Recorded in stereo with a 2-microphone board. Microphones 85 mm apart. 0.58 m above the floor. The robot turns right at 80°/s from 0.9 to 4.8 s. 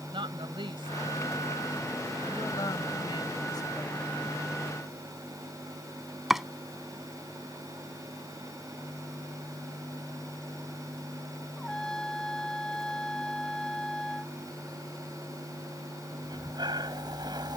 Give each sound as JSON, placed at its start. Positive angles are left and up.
{"t": 0.1, "sound": "a woman speaking", "azimuth_deg": -90}
{"t": 6.3, "sound": "chopping", "side_deg": -5}
{"t": 11.6, "sound": "a trumpet", "side_deg": 5}
{"t": 16.2, "sound": "breathing", "side_deg": -55}